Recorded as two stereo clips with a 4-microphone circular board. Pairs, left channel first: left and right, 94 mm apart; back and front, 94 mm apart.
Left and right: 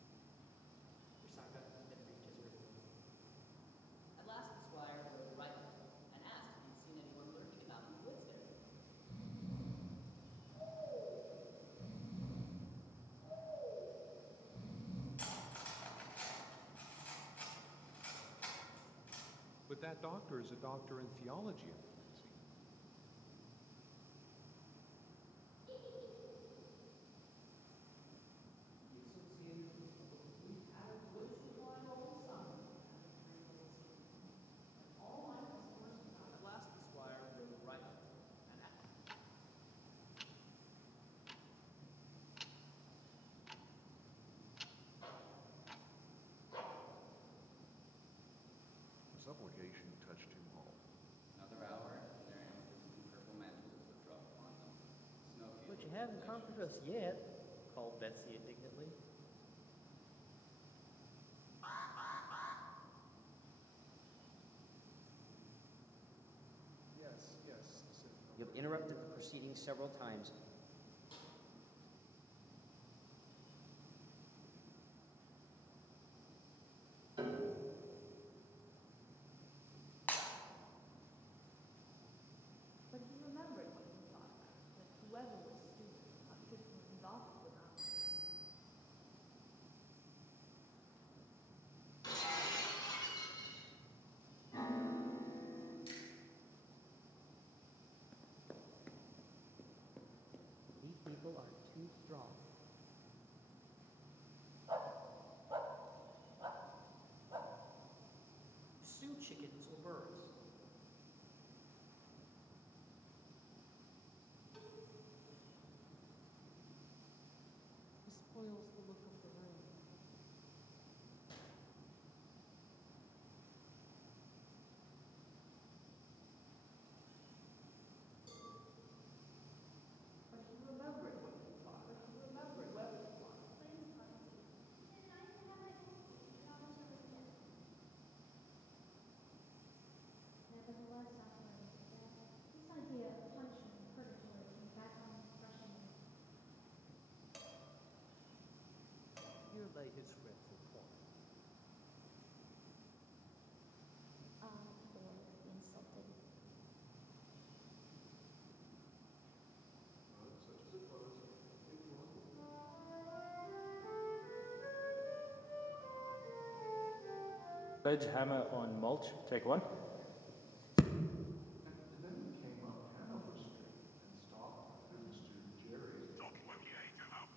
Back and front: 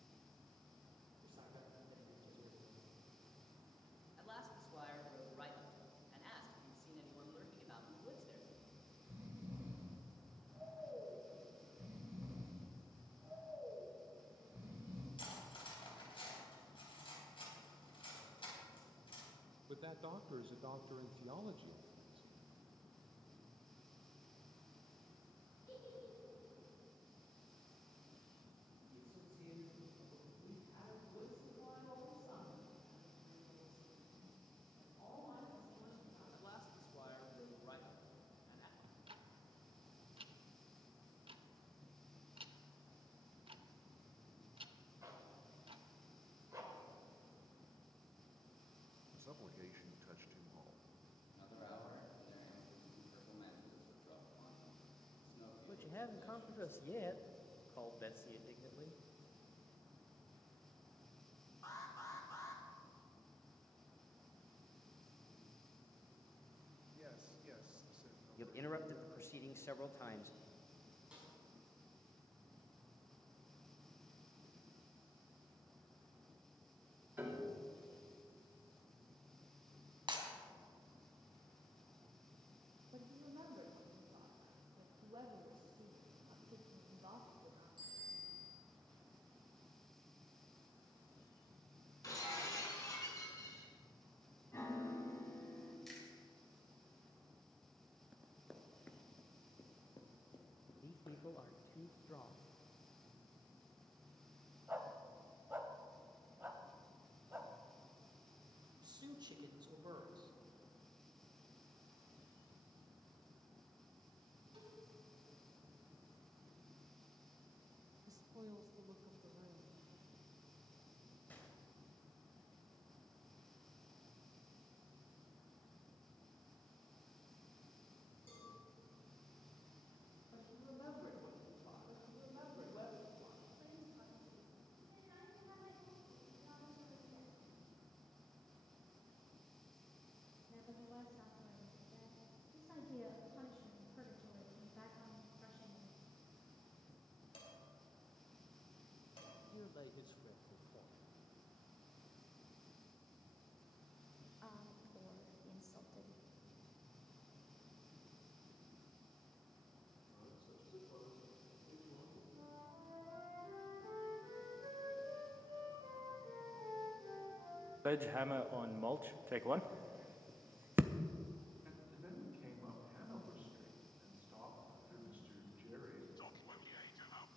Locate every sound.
1.2 s a man speaking: 5° right, 4 m
4.2 s a man speaking: 95° left, 1.9 m
8.5 s snoring: 70° left, 2.5 m
15.2 s cutlery clinking: 160° left, 3.5 m
19.7 s a man speaking: straight ahead, 0.6 m
25.7 s a giggle: 125° right, 7 m
28.9 s a man speaking: 75° left, 5.5 m
30.4 s a woman speaking: 145° left, 6 m
36.3 s a man speaking: 140° left, 1.3 m
38.8 s ticking: 5° right, 0.7 m
45.0 s a zipper: 55° left, 2.5 m
49.1 s a man speaking: 40° right, 0.7 m
51.3 s a man speaking: 165° right, 2.5 m
55.7 s a man speaking: 140° left, 0.7 m
61.6 s an alarm: 145° left, 1.7 m
66.9 s a man speaking: 75° right, 1.1 m
68.4 s a man speaking: 125° right, 0.7 m
71.1 s a snare drum: 80° left, 6 m
77.2 s a piano: 65° right, 3 m
80.1 s breaking glass: 20° left, 2 m
82.9 s a woman speaking: 5° left, 1.3 m
87.8 s a bicycle bell: 175° right, 7 m
92.0 s breaking glass: 130° left, 3.5 m
94.5 s a piano: 125° left, 1.7 m
95.9 s chewing: 95° left, 4 m
98.1 s running footsteps: 40° left, 1.0 m; by 101.5 s straight behind, 2.5 m
100.8 s a man speaking: 125° right, 0.5 m
104.7 s a dog barking: 65° right, 1.4 m
108.8 s a man speaking: 30° right, 1.3 m
114.5 s a cowbell: 5° left, 4.5 m
118.1 s a woman speaking: 45° left, 1.0 m
121.3 s a gunshot: 110° left, 1.9 m
128.3 s a cowbell: 115° right, 6 m
130.3 s a woman speaking: 145° right, 3 m
131.9 s a woman speaking: 35° left, 4 m
133.6 s a woman speaking: 55° left, 6.5 m
140.5 s a woman speaking: 100° left, 1.8 m
147.3 s dishes clattering: straight behind, 4 m
149.5 s a man speaking: 150° left, 0.6 m
154.4 s a woman speaking: 95° right, 1.3 m
160.1 s a man speaking: 165° right, 3.5 m
162.3 s a flute: 35° left, 5.5 m
167.8 s hammering: 60° left, 0.5 m
171.7 s a man speaking: 70° right, 3.5 m
176.2 s whispering: 150° left, 0.5 m